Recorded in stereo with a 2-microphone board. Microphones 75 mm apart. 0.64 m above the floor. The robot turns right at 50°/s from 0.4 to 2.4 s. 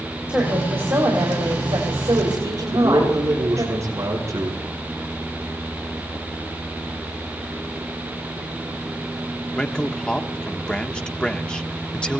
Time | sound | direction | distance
0.3 | a woman speaking | 165° right | 3 m
2.7 | a man speaking | 40° right (ahead or behind) | 6 m
9.6 | a man speaking | 10° left (ahead or behind) | 1.0 m